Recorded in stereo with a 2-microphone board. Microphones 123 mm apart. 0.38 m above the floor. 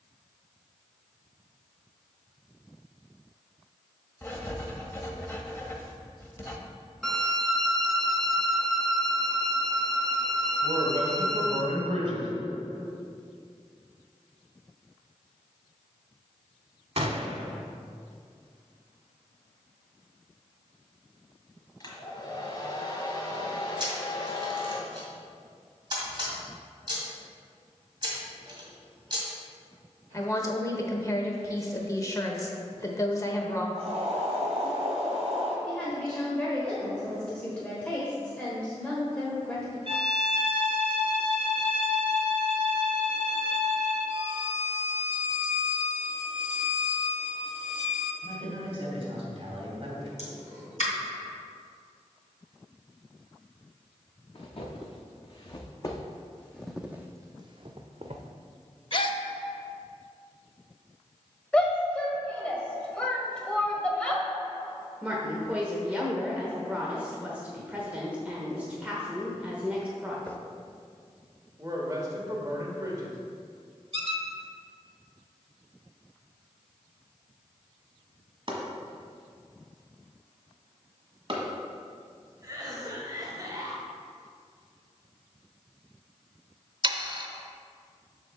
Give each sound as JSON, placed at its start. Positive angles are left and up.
{"t": 4.2, "sound": "writing", "side_deg": 20, "distance_m": 0.8}
{"t": 7.0, "sound": "a violin", "side_deg": 5, "distance_m": 0.7}
{"t": 10.6, "sound": "a man speaking", "side_deg": -60, "distance_m": 1.7}
{"t": 17.0, "sound": "a gunshot", "side_deg": -60, "distance_m": 0.8}
{"t": 21.8, "sound": "a hair dryer", "side_deg": 35, "distance_m": 1.3}
{"t": 23.8, "sound": "a camera shutter", "side_deg": -40, "distance_m": 2.0}
{"t": 30.1, "sound": "a woman speaking", "side_deg": 25, "distance_m": 1.0}
{"t": 33.8, "sound": "boiling", "side_deg": -60, "distance_m": 1.5}
{"t": 35.7, "sound": "a woman speaking", "side_deg": 10, "distance_m": 1.2}
{"t": 39.9, "sound": "a violin", "side_deg": -45, "distance_m": 2.5}
{"t": 44.1, "sound": "a violin", "side_deg": 65, "distance_m": 0.6}
{"t": 48.2, "sound": "a man speaking", "side_deg": -50, "distance_m": 2.5}
{"t": 50.2, "sound": "a pop", "side_deg": 70, "distance_m": 3.0}
{"t": 54.4, "sound": "footsteps", "side_deg": 50, "distance_m": 1.9}
{"t": 58.9, "sound": "a gasp", "side_deg": 45, "distance_m": 0.5}
{"t": 61.5, "sound": "a shout", "side_deg": 10, "distance_m": 1.3}
{"t": 65.0, "sound": "a woman speaking", "side_deg": -10, "distance_m": 1.0}
{"t": 70.3, "sound": "a hiss", "side_deg": 15, "distance_m": 0.6}
{"t": 71.6, "sound": "a man speaking", "side_deg": -25, "distance_m": 1.2}
{"t": 73.9, "sound": "a squeak", "side_deg": -55, "distance_m": 0.8}
{"t": 78.5, "sound": "chopping", "side_deg": -45, "distance_m": 1.5}
{"t": 82.4, "sound": "a cough", "side_deg": -25, "distance_m": 1.6}
{"t": 86.8, "sound": "sawing", "side_deg": -40, "distance_m": 0.6}